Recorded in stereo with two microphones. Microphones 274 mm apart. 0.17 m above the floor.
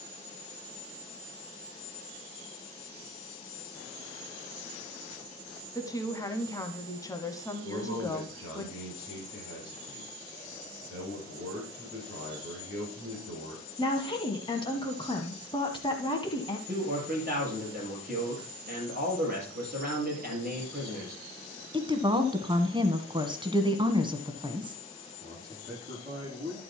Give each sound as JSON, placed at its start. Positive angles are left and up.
{"t": 5.8, "sound": "a woman speaking", "side_deg": 10, "distance_m": 1.0}
{"t": 7.7, "sound": "a man speaking", "side_deg": -50, "distance_m": 5.0}
{"t": 13.8, "sound": "a woman speaking", "side_deg": 20, "distance_m": 1.1}
{"t": 16.7, "sound": "a man speaking", "side_deg": -35, "distance_m": 5.5}
{"t": 21.7, "sound": "a woman speaking", "side_deg": -15, "distance_m": 1.2}
{"t": 25.2, "sound": "a man speaking", "side_deg": -35, "distance_m": 9.0}